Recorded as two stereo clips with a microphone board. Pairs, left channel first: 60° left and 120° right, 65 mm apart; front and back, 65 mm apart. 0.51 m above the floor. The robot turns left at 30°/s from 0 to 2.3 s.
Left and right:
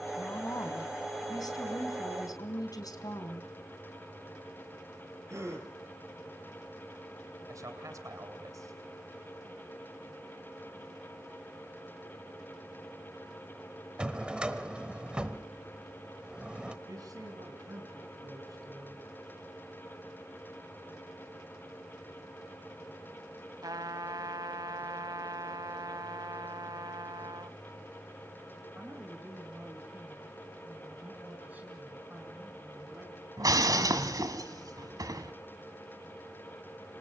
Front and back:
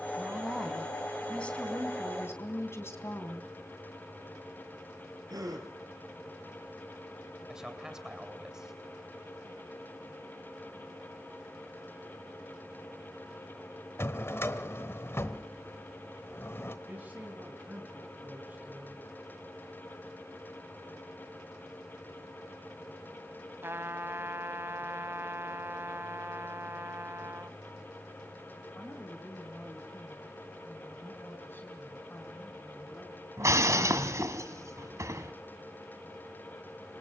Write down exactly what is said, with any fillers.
Not all. Mister Wingfold is only just gone. I shall pass by all of this. These seem like temple clothes to me. I know you didn't know you can. You know, you got to see the fire and the light.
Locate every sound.
0.2 s a woman speaking: 110° left, 4 m; by 3.5 s 45° left, 4 m
5.3 s a gasp: 165° right, 4 m
7.5 s a man speaking: 100° right, 2.5 m
14.0 s a drawer: 45° right, 1.2 m
16.9 s a man speaking: 115° right, 5.5 m
23.6 s a trumpet: 125° right, 0.7 m
28.7 s a man speaking: 55° right, 3.5 m
33.4 s breaking glass: 140° right, 1.9 m